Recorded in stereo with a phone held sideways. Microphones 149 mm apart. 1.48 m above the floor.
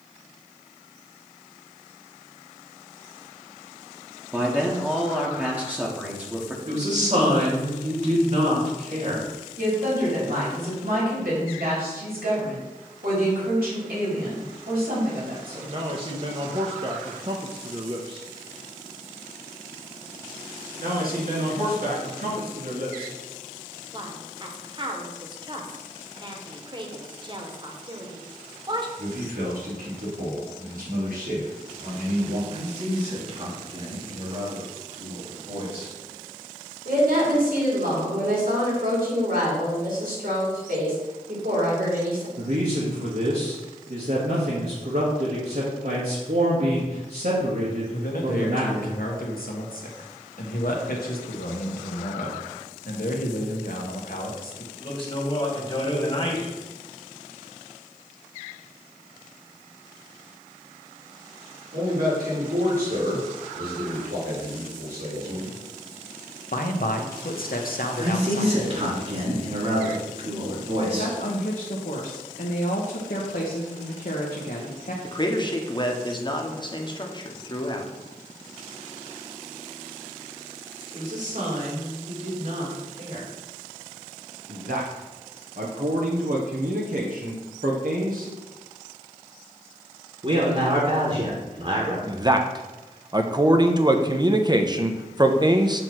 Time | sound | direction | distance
4.3 | a man speaking | 10° right (ahead or behind) | 1.1 m
6.7 | a woman speaking | 50° right (ahead or behind) | 2.5 m
9.6 | a woman speaking | 85° right | 3 m
15.7 | a man speaking | 40° right (ahead or behind) | 0.8 m
20.8 | a man speaking | 85° right | 3 m
23.9 | a woman speaking | 35° right (ahead or behind) | 1.2 m
29.0 | a man speaking | 75° right (ahead or behind) | 3.5 m
32.5 | a man speaking | 45° right (ahead or behind) | 2.5 m
36.9 | a woman speaking | 80° right | 3 m
42.4 | a man speaking | 75° right (ahead or behind) | 1.4 m
47.9 | a man speaking | 80° left | 1.4 m
54.8 | a man speaking | 35° left (ahead or behind) | 2 m
61.7 | a man speaking | 75° right (ahead or behind) | 3.5 m
66.5 | a man speaking | 80° left | 0.9 m
68.0 | a man speaking | 45° right (ahead or behind) | 3 m
71.0 | a woman speaking | 75° left (ahead or behind) | 1.1 m
75.0 | a man speaking | 30° left (ahead or behind) | 1.0 m
80.9 | a woman speaking | 55° right (ahead or behind) | 3.5 m
84.5 | a man speaking | 70° right (ahead or behind) | 0.9 m
90.2 | a man speaking | 45° right (ahead or behind) | 1.2 m
92.1 | a man speaking | 30° right (ahead or behind) | 0.6 m